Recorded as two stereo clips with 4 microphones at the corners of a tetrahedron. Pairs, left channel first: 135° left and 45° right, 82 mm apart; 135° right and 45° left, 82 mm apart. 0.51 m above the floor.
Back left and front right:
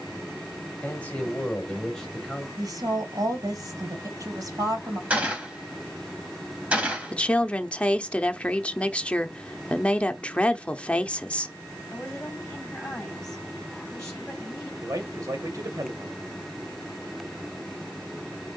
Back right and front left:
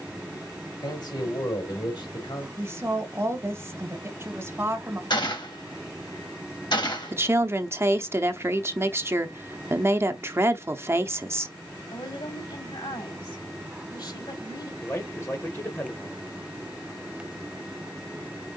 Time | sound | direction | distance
0.8 | a man speaking | 160° right | 2.5 m
2.6 | a woman speaking | 15° right | 2 m
5.1 | a gunshot | 120° right | 2.5 m
7.1 | a woman speaking | 75° left | 0.7 m
11.9 | a woman speaking | 145° right | 3.5 m
14.8 | a man speaking | 80° right | 1.9 m